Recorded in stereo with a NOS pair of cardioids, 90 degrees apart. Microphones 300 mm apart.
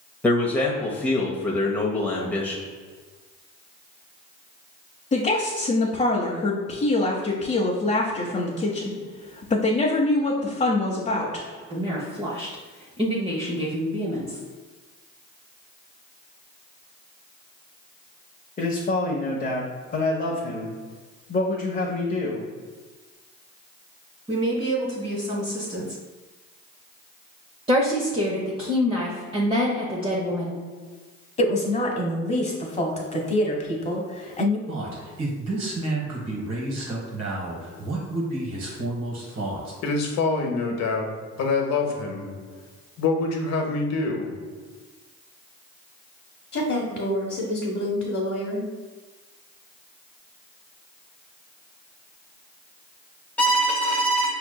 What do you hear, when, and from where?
0.2 s a man speaking: 5° left, 0.8 m
5.1 s a woman speaking: 25° left, 0.9 m
11.7 s a woman speaking: 20° right, 0.9 m
18.6 s a man speaking: 30° left, 0.7 m
24.3 s a woman speaking: 25° right, 2.0 m
27.7 s a woman speaking: 20° right, 0.9 m
31.4 s a woman speaking: 25° left, 1.3 m
34.7 s a man speaking: 60° right, 1.6 m
39.8 s a man speaking: 60° left, 0.9 m
46.5 s a woman speaking: 50° left, 1.2 m
53.4 s a violin: 5° left, 1.2 m